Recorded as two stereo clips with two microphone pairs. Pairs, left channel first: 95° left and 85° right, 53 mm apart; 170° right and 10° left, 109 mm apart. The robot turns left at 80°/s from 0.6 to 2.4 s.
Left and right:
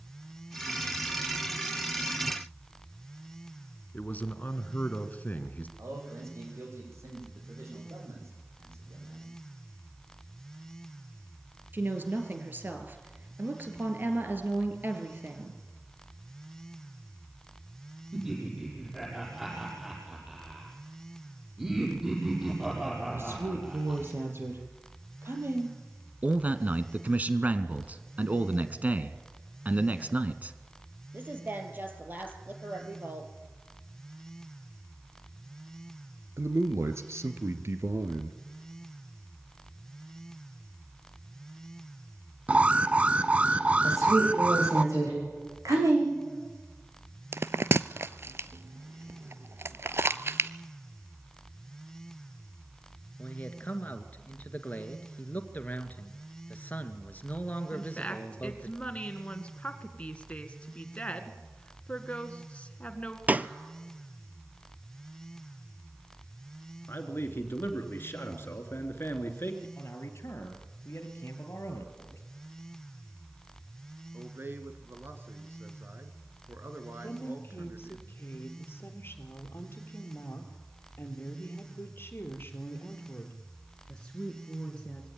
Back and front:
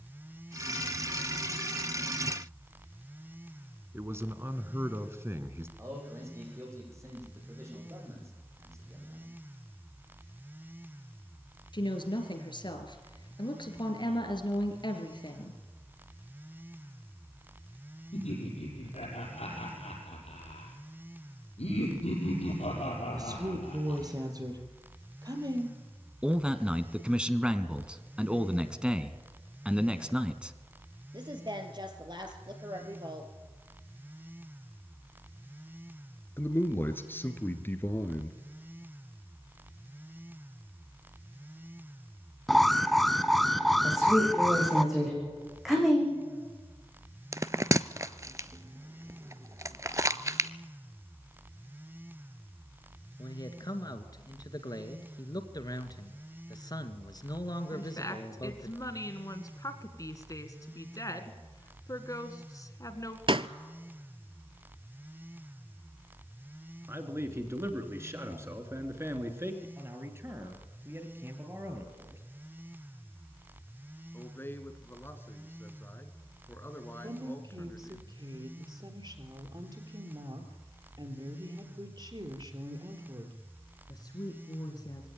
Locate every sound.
3.9 s a man speaking: 65° left, 1.4 m
5.8 s a man speaking: 50° right, 8.5 m
11.7 s a woman speaking: 130° right, 3.5 m
18.1 s laughter: 165° right, 6.5 m
23.1 s a woman speaking: 40° right, 4.5 m
26.2 s a man speaking: 60° right, 1.2 m
31.1 s a woman speaking: 30° right, 3.5 m
36.4 s a man speaking: 100° right, 2 m
42.5 s an alarm: 80° right, 0.8 m
43.8 s a woman speaking: 75° right, 9.5 m
47.3 s a bell: 50° right, 0.6 m
53.2 s a man speaking: 150° left, 2.0 m
57.7 s a woman speaking: 155° left, 2 m
63.3 s a pop: 25° right, 0.6 m
66.9 s a man speaking: 70° left, 2.5 m
69.8 s a man speaking: 75° left, 3 m
74.1 s a man speaking: 105° right, 2 m
77.0 s a woman speaking: 55° left, 3.5 m
83.9 s a woman speaking: 165° left, 2 m